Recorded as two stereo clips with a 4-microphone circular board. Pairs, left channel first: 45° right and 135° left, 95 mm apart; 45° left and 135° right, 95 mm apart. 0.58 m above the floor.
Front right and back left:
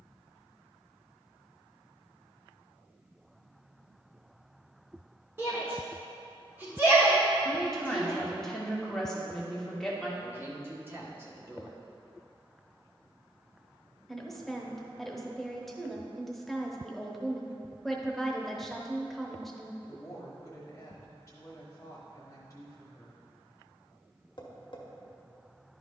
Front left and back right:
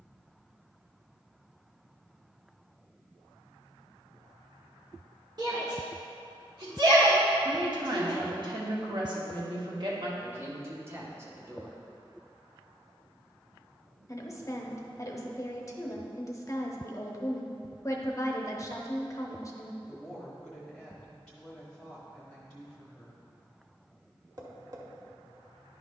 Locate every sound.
5.4 s a shout: 165° right, 1.4 m
7.5 s a woman speaking: 130° right, 1.2 m
10.2 s a man speaking: 175° right, 1.2 m
14.1 s a woman speaking: 40° left, 0.8 m
19.9 s a woman speaking: 35° right, 1.1 m
24.4 s tapping: 85° right, 1.1 m